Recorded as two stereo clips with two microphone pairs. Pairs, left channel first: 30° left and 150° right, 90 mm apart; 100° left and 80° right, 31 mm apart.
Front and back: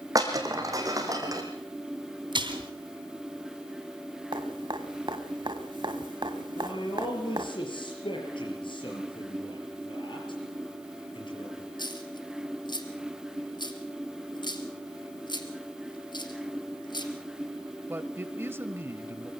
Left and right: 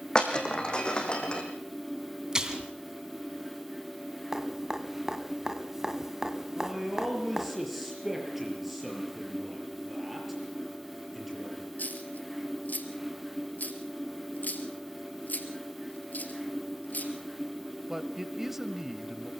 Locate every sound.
0.1 s breaking glass: 160° left, 3.5 m
2.3 s a splash: 145° right, 3 m
4.3 s dripping: 155° right, 1.4 m
6.6 s a man speaking: 5° left, 5 m
11.8 s a dropped coin: 70° left, 1.9 m
17.9 s a man speaking: 145° right, 0.9 m